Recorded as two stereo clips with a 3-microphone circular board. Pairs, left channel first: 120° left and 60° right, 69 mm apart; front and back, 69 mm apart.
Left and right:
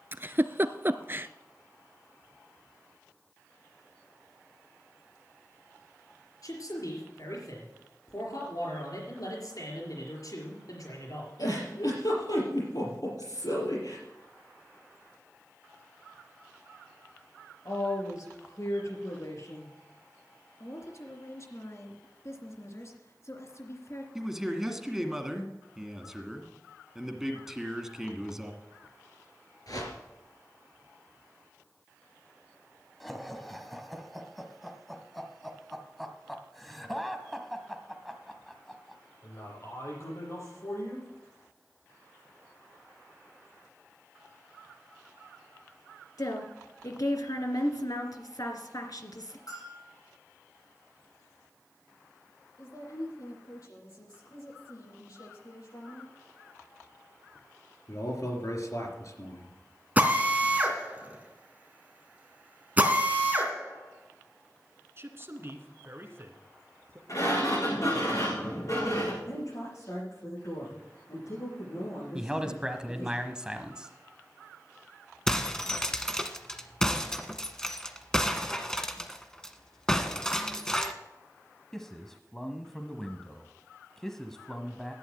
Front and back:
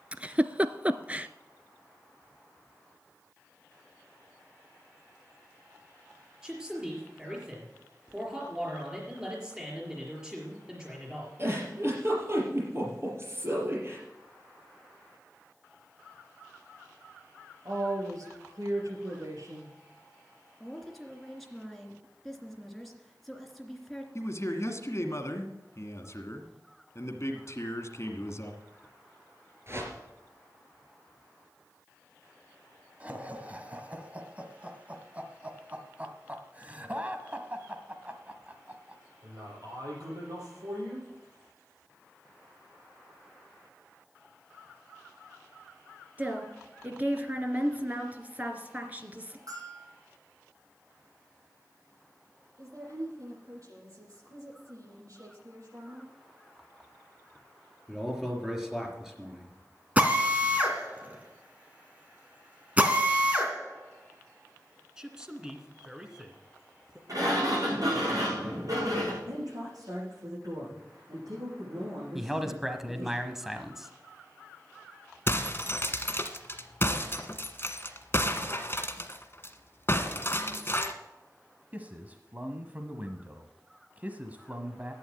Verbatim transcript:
Chip some beef very thin, pour hot water on it, and let it stand a minute or two, then drain it off. Oh, silly. All was clear to probation. I wanted to arrange my business matters so as to be fair. He was here yesterday, Mother, he answered her, and the big tears came to his eyes. Not I good enough for you? Still, it gave her an immense amount of satisfaction to see. Is there anything approaching this exquisite scene in Shakespeare's drama? It all felt very slack this morning. Chip some beef very thin. Then Trot started for the door, and Tibble could no longer. He held his breath in admiring silence. Kisses flung from the window, kisses flung back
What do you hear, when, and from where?
0.1 s a giggle: 110° right, 0.6 m
6.4 s a man speaking: 100° left, 4.5 m
11.4 s a giggle: 130° left, 5 m
17.6 s a woman speaking: 155° left, 4 m
20.6 s a woman speaking: 90° left, 2.5 m
24.1 s a man speaking: 25° left, 1.8 m
29.7 s a whoosh: 135° left, 3.5 m
33.0 s laughter: 150° right, 1.6 m
39.2 s a man speaking: 165° left, 7.5 m
46.2 s a woman speaking: 115° left, 2.5 m
49.5 s a bell: 150° left, 9.5 m
52.6 s a woman speaking: 150° left, 7.5 m
57.9 s a man speaking: 100° left, 3.5 m
60.0 s a drill: 115° right, 2.5 m
65.0 s a man speaking: 100° right, 2.5 m
67.1 s a sliding door: 155° left, 9.5 m
69.3 s a woman speaking: 155° left, 9.5 m
72.2 s a man speaking: 105° right, 1.0 m
75.3 s breaking glass: 45° left, 1.3 m
81.7 s a man speaking: 160° right, 1.0 m